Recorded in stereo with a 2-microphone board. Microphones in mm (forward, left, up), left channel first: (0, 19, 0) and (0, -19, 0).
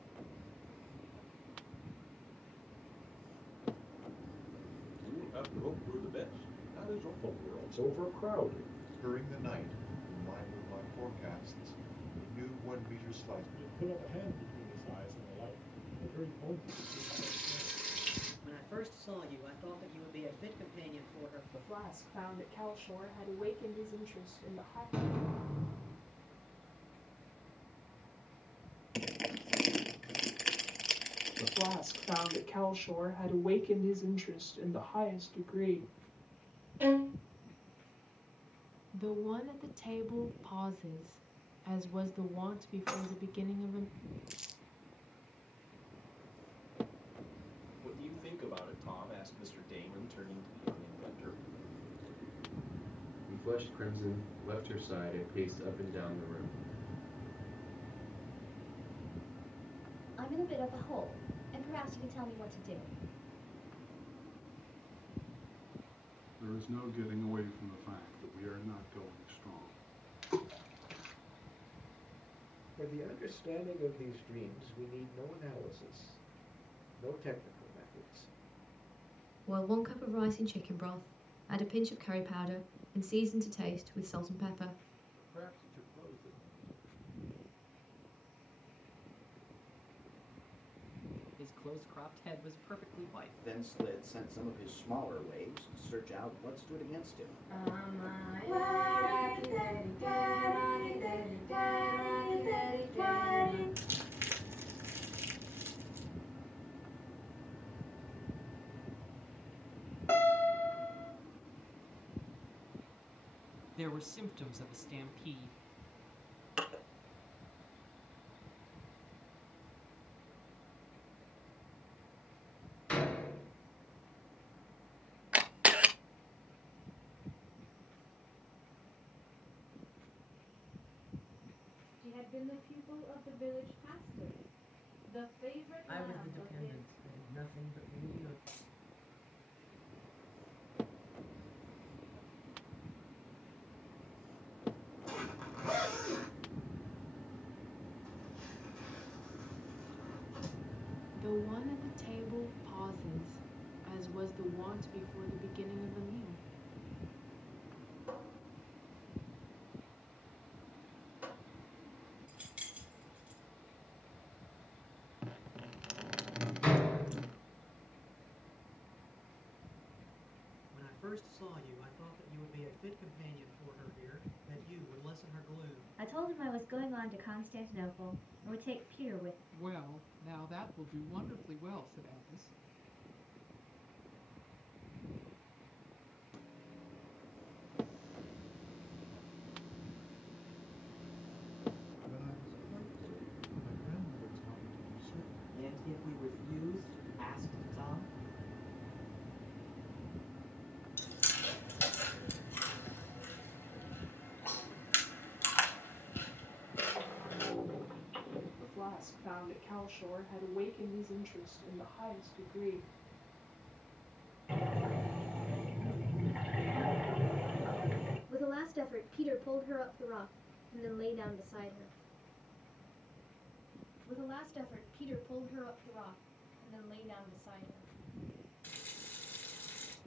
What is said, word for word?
You have to hope for the best. That is all. The world's overcrowded. During the night, in line with my forecasts, a new one meter slide. He put up a hand between his eyes and the light. A very bony. When I first saw you, I thought that you would be a fit companion for her. The flask found at Calshore had awakened his interest in the high. The flask found at Calshore had awakened his interest in the highest degree. The one at the table pauses, as was the wont before the beginning of a... What do you think about it, Tom? Asked Mister Damon, turning to the young inventor. He flushed crimson, left her side, and paced up and down the room. I'm in a bit of a hole, and perhaps you can tell me what to do. There is no getting away from the fact that we are not going strong. For the understanding of these dreams, we need no analysis, no technical methods. Boil one cup of rice in chicken broth, add a pinch of curry powder, and season to taste with salt and pepper. Perhaps you should close it. His close-cropped head was perfectly white. Then Slid sent some of his smaller waves to search out what stood against him. There were symptoms of a stampede. She had been the pupil of the village pastor, the favorite I was the dependent. I did nothing but lean on... The one at the table pauses, as was the wont before the beginning of a meal. When I first saw you, I thought that you would be a fit companion for her here, that you would lessen her gloom. I told him I was going on to Constantinople and would take Peter with me. Well, now that will do wonderfully well, said Albus. When I was quite little, my grandmother taught me to do certain... And if we refuse? Asked Tom. The flask found at Calshore had awakened his interest in the highest degree. With a last effort, Peter pulled her up the rock and then lay down beside her. With a last effort, Peter pulled her up the rock and then lay down beside her.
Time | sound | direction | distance
5.0 | a man speaking | centre (ahead or behind) | 4.5 m
7.2 | a man speaking | 10° right (ahead or behind) | 3.5 m
9.0 | a man speaking | 10° right (ahead or behind) | 3.5 m
13.6 | a man speaking | 15° left (ahead or behind) | 4 m
16.7 | frying | centre (ahead or behind) | 3.5 m
18.4 | a man speaking | 10° right (ahead or behind) | 3 m
21.5 | a woman speaking | 15° left (ahead or behind) | 5.5 m
24.9 | an explosion | 25° right (ahead or behind) | 3 m
28.9 | crushing | 10° left (ahead or behind) | 0.7 m
31.4 | a woman speaking | 5° left (ahead or behind) | 5 m
36.8 | a violin | 60° right (ahead or behind) | 0.7 m
38.9 | a woman speaking | 20° right (ahead or behind) | 1.1 m
42.9 | keys jangling | 5° right (ahead or behind) | 0.9 m
44.3 | crumpling | 15° right (ahead or behind) | 0.8 m
47.8 | a man speaking | 5° right (ahead or behind) | 5 m
53.3 | a man speaking | 35° right (ahead or behind) | 1.9 m
60.2 | a woman speaking | 20° left (ahead or behind) | 4 m
66.4 | a man speaking | 35° right (ahead or behind) | 1.7 m
70.2 | a splash | 10° right (ahead or behind) | 1.7 m
72.8 | a man speaking | 10° left (ahead or behind) | 4 m
79.5 | a woman speaking | 5° right (ahead or behind) | 1.4 m
85.2 | a man speaking | 15° left (ahead or behind) | 4.5 m
91.4 | a man speaking | 30° left (ahead or behind) | 1.2 m
93.4 | a man speaking | 20° left (ahead or behind) | 2.5 m
97.5 | singing | 25° left (ahead or behind) | 3 m
103.8 | crumpling | 85° right | 1.4 m
110.1 | a piano | 65° left (ahead or behind) | 1.1 m
113.8 | a man speaking | 10° right (ahead or behind) | 1.1 m
116.6 | dishes clattering | 20° right (ahead or behind) | 1.7 m
122.9 | a door slam | 25° left (ahead or behind) | 1.8 m
125.3 | a camera shutter | 35° right (ahead or behind) | 0.6 m
132.0 | a woman speaking | 10° left (ahead or behind) | 3 m
135.9 | a woman speaking | 35° left (ahead or behind) | 2.0 m
138.5 | a dropped coin | 35° left (ahead or behind) | 1.7 m
145.1 | a zipper | 15° left (ahead or behind) | 4 m
151.1 | a woman speaking | 20° right (ahead or behind) | 1.2 m
158.1 | a cupboard door | 45° right (ahead or behind) | 1.9 m
162.3 | keys jangling | 30° right (ahead or behind) | 2 m
165.2 | dripping | 20° right (ahead or behind) | 0.5 m
166.6 | a door slam | 25° left (ahead or behind) | 3.5 m
170.7 | a man speaking | 5° left (ahead or behind) | 1.5 m
176.0 | a woman speaking | 40° right (ahead or behind) | 2 m
179.5 | a woman speaking | 15° right (ahead or behind) | 1.3 m
186.3 | a microwave | 5° right (ahead or behind) | 4 m
192.1 | a man speaking | 25° left (ahead or behind) | 3 m
195.6 | a man speaking | 10° right (ahead or behind) | 5 m
201.0 | chewing | 65° left (ahead or behind) | 1.5 m
206.9 | a squeak | 5° left (ahead or behind) | 4.5 m
208.6 | a woman speaking | 10° right (ahead or behind) | 3 m
214.5 | breathing | 15° right (ahead or behind) | 3 m
218.3 | a woman speaking | 10° right (ahead or behind) | 6.5 m
224.1 | a woman speaking | 15° left (ahead or behind) | 5 m
228.6 | a running tap | 60° left (ahead or behind) | 1.4 m